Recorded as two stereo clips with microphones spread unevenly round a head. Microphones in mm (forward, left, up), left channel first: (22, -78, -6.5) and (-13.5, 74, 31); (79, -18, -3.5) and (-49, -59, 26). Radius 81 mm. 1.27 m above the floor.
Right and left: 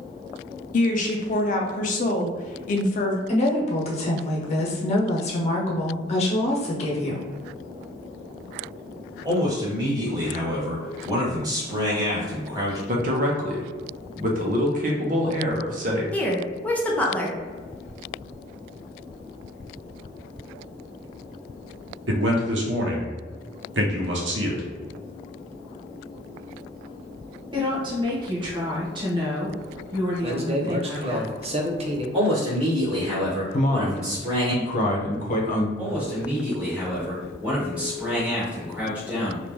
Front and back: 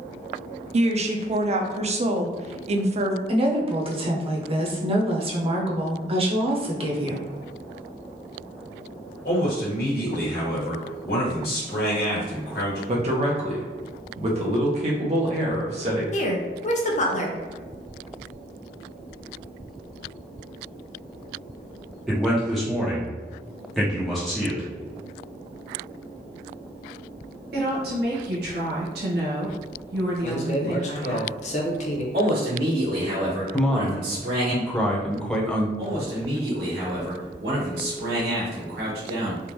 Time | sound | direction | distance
0.7 | a woman speaking | 120° right | 0.6 m
3.3 | a woman speaking | 110° right | 0.9 m
9.2 | a man speaking | 35° left | 1.6 m
12.9 | a man speaking | 145° left | 0.9 m
16.1 | a woman speaking | straight ahead | 0.8 m
22.1 | a man speaking | 110° left | 0.8 m
27.5 | a woman speaking | 170° left | 0.9 m
30.2 | a man speaking | 45° left | 0.7 m
32.1 | a man speaking | 160° left | 1.6 m
33.5 | a man speaking | 60° right | 0.9 m
35.8 | a man speaking | 175° right | 1.5 m